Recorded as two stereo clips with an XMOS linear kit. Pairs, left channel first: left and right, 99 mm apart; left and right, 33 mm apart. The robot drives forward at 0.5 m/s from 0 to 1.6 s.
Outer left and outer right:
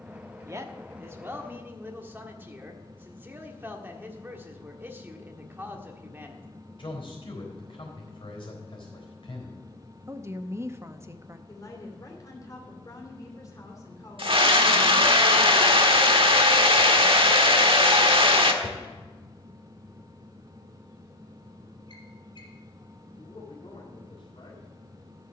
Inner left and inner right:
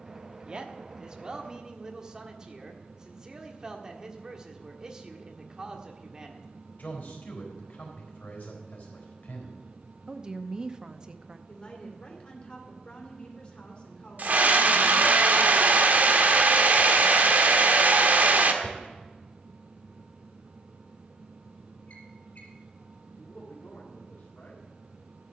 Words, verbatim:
Yet, this well-meaning little sonneteer sincerely felt that his verses were issued in the cause of humanity. John Stewart, the company Fraser, has left a pen. Oh dear me, Francie cried. He lighted right on top of Brownie Beaver's house in Colorado.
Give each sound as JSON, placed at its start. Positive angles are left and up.
{"t": 0.5, "sound": "a man speaking", "side_deg": -30, "distance_m": 1.0}
{"t": 6.8, "sound": "a man speaking", "side_deg": 60, "distance_m": 4.0}
{"t": 10.1, "sound": "a woman speaking", "side_deg": -25, "distance_m": 0.6}
{"t": 11.5, "sound": "a woman speaking", "side_deg": 35, "distance_m": 3.0}
{"t": 14.2, "sound": "a scream", "side_deg": -65, "distance_m": 1.6}
{"t": 18.6, "sound": "a drawer", "side_deg": 60, "distance_m": 4.0}
{"t": 23.1, "sound": "a man speaking", "side_deg": 65, "distance_m": 4.0}